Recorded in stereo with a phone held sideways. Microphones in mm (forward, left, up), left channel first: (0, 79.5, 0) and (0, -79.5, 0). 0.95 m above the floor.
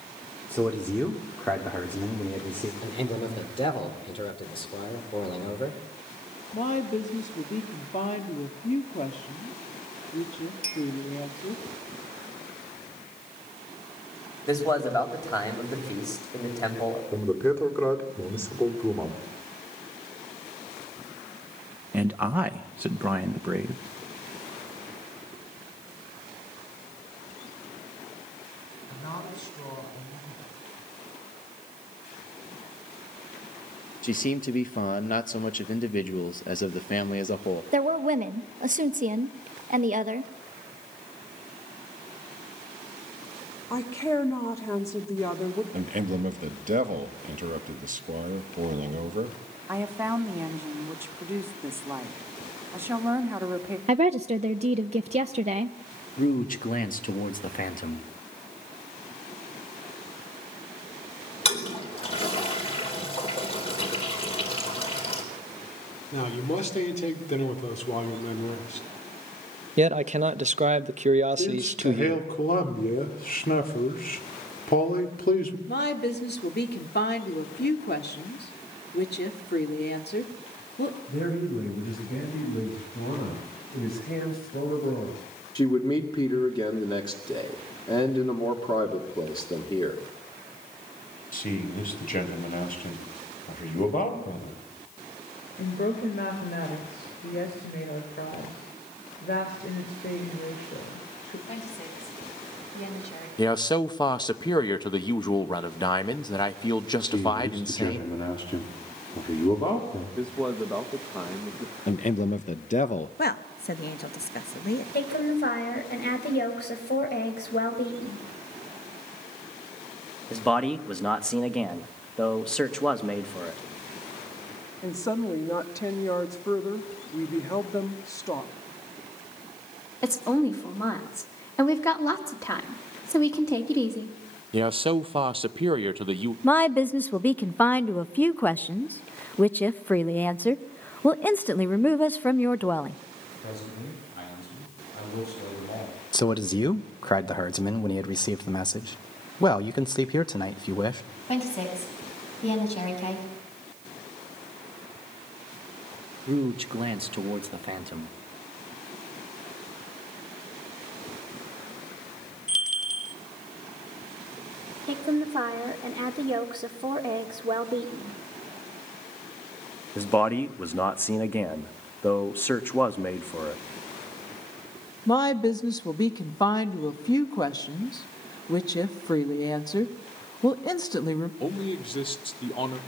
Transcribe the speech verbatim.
So what is you? Cried the herdsman when he had received an emblem of the devil, interrupted the squire, boiling over. My business will be confined to a few questions, which are freely answered. This was about the time of the feast in the temple of the Petrograd Municipal Duma. And I, said Brian the Brave. Not a straw. She seemed to be fond not so much of individuals as of the family as a whole. There were women, Asuncion and the other. I care not, answered the other. An emblem of the devil, interrupted the squire, boiling over. I have found the engine which produced this light. I shall learn how to repair... I registered their deed of gift yesterday. Rouge glanced towards the phantom. Now, you must stay and take dinner with us while your men rest. Yet I cannot describe the curiosities to you. Hail Columbia, Snuffers. Polly, please. My business will be confined to a few questions, which, if freely answered, will... There he lay with his bandy leg drawn up, and his hands thrown abroad. She would meet Peter again the next day, and in a more private place than here. Seeing this, the gentleman asked him, what are you about? In broken mathematics, we estimate our prize. Vast in its staging ratio. twenty-six. They are so far superior to the usual run of diamonds that I feel justified in saying... The gentleman asked him, what are you about? This was about the time of the... An emblem of the devil. Well, said the angel disgustedly. Take from the fire and add the yolks of four eggs well beaten. His body was not seen again, though search was made for it. And suddenly, not ten yards further, we beheld them stop. It's only four months, and we've got lots of time, so we can take it easy. They are so far superior to the you... My business will be confined to a few questions, which, if freely answered, will instantly remove us from your dwelling. Presently, I answered, I will stay with all. So it is you? Cried the herdsman when he had received the message. Well, you can sleep here tonight if you wish. twenty-six. Vienna cherry cake. Rouge glanced towards the phantom. Take from the fire and add the yolks of four eggs well beaten. His body was not seen again, though search was made for it. My business will be confined to a few questions, which, if freely answered, will instantly... Re- Only exists the honor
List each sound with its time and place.
0.5 s a man speaking: 10° left (ahead or behind), 1.9 m
2.8 s a man speaking: 30° left (ahead or behind), 3.5 m
6.5 s a woman speaking: 45° left (ahead or behind), 1.5 m
10.6 s a clink: 55° left (ahead or behind), 3 m
14.5 s a man speaking: 20° left (ahead or behind), 4 m
17.1 s a man speaking: 15° left (ahead or behind), 3 m
21.9 s a man speaking: 10° right (ahead or behind), 0.8 m
28.9 s a woman speaking: 30° left (ahead or behind), 7 m
34.0 s a man speaking: 55° left (ahead or behind), 1.0 m
37.7 s a woman speaking: 50° right (ahead or behind), 1.0 m
43.7 s a woman speaking: 20° left (ahead or behind), 1.8 m
45.7 s a man speaking: 50° right (ahead or behind), 1.4 m
49.7 s a woman speaking: 15° right (ahead or behind), 1.6 m
53.9 s a woman speaking: 40° right (ahead or behind), 0.7 m
56.2 s a man speaking: 55° left (ahead or behind), 1.6 m
61.5 s a toilet flushing: 35° left (ahead or behind), 4 m
66.1 s a man speaking: 45° left (ahead or behind), 3.5 m
69.8 s a man speaking: 45° right (ahead or behind), 0.7 m
71.4 s a man speaking: 60° left (ahead or behind), 2.5 m
75.7 s a woman speaking: 80° left, 2 m
81.1 s a man speaking: 65° left (ahead or behind), 4 m
85.5 s a man speaking: 25° left (ahead or behind), 1.9 m
91.3 s a man speaking: 55° left (ahead or behind), 4 m
95.6 s a woman speaking: 70° left (ahead or behind), 3 m
101.5 s a woman speaking: 40° left (ahead or behind), 5.5 m
103.4 s a man speaking: 25° left (ahead or behind), 0.9 m
107.0 s a man speaking: 25° left (ahead or behind), 2.5 m
110.2 s a man speaking: 5° left (ahead or behind), 1.4 m
111.9 s a man speaking: 50° left (ahead or behind), 0.6 m
113.2 s a woman speaking: 70° left (ahead or behind), 0.9 m
114.9 s a woman speaking: 85° left, 4 m
120.3 s a man speaking: 5° left (ahead or behind), 1.3 m
124.8 s a woman speaking: 20° left (ahead or behind), 1.7 m
130.0 s a woman speaking: 15° left (ahead or behind), 2.5 m
134.5 s a man speaking: 35° right (ahead or behind), 0.7 m
136.4 s a woman speaking: 10° left (ahead or behind), 0.6 m
143.4 s a man speaking: 70° left (ahead or behind), 5.5 m
146.1 s a man speaking: 25° left (ahead or behind), 0.7 m
151.3 s a woman speaking: 40° left (ahead or behind), 5.5 m
156.3 s a man speaking: 35° right (ahead or behind), 1.2 m
162.5 s a bell: 5° right (ahead or behind), 0.6 m
164.9 s a woman speaking: 25° right (ahead or behind), 1.9 m
169.9 s a man speaking: 10° left (ahead or behind), 1.1 m
175.1 s a woman speaking: 25° left (ahead or behind), 1.2 m
181.4 s a man speaking: 30° left (ahead or behind), 1.7 m